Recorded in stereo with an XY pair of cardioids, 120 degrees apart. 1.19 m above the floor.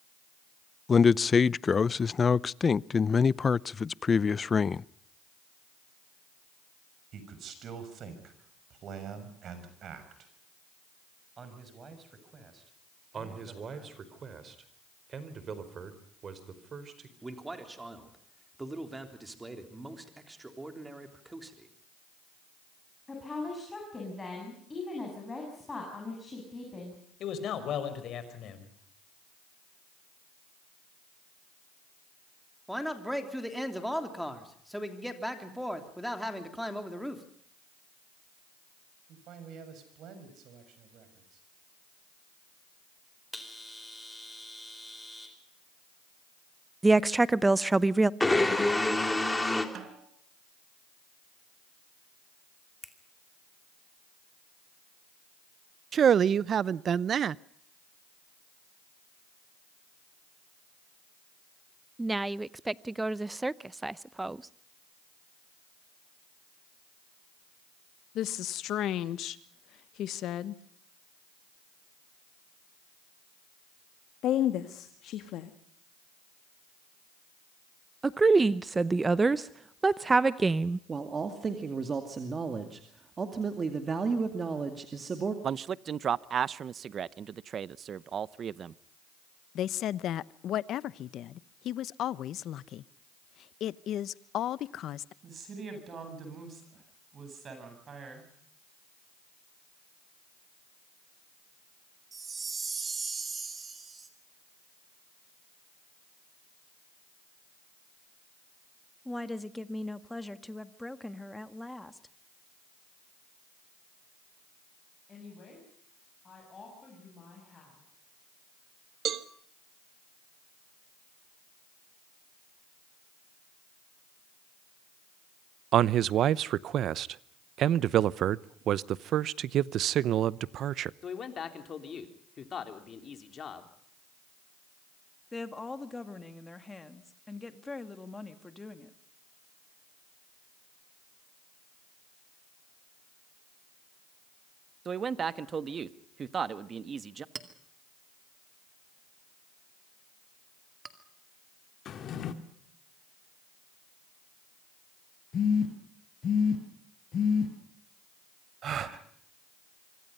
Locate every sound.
0.9 s a man speaking: 30° left, 0.5 m
7.1 s a man speaking: 55° right, 6.5 m
11.4 s a man speaking: 35° right, 6.5 m
13.1 s a man speaking: 40° right, 4.5 m
17.2 s a man speaking: 15° right, 3.5 m
23.1 s a woman speaking: 20° left, 7.5 m
27.2 s a man speaking: 60° left, 5.5 m
32.7 s a man speaking: straight ahead, 3 m
39.1 s a man speaking: 65° right, 6.5 m
43.3 s a bell: 5° left, 4.5 m
46.8 s a woman speaking: 15° right, 0.8 m
48.2 s a blender: 10° left, 3 m
49.8 s a snare drum: 60° right, 3.5 m
52.8 s a finger snap: 5° left, 2.5 m
55.9 s a man speaking: 45° right, 0.5 m
62.0 s a woman speaking: 10° right, 0.6 m
68.2 s a woman speaking: 70° left, 1.5 m
74.2 s a woman speaking: 70° left, 1.7 m
78.0 s a woman speaking: 20° right, 0.6 m
80.9 s a man speaking: 30° right, 2.5 m
85.4 s a man speaking: 45° right, 0.7 m
89.5 s a woman speaking: 60° left, 0.8 m
95.2 s a woman speaking: 40° right, 9.5 m
102.1 s a chime: 30° right, 3 m
109.0 s a woman speaking: 5° left, 1.6 m
115.1 s a woman speaking: 30° left, 8.5 m
119.0 s a cowbell: 55° right, 1.4 m
125.7 s a man speaking: 60° right, 0.7 m
131.0 s a man speaking: 40° left, 3.5 m
135.3 s a woman speaking: 15° left, 2.5 m
144.8 s a man speaking: 35° right, 1.3 m
147.3 s a clink: 30° right, 2.5 m
151.8 s a drawer: 50° left, 2 m
155.3 s a phone buzzing: 45° left, 5 m
158.6 s a gasp: 50° right, 2 m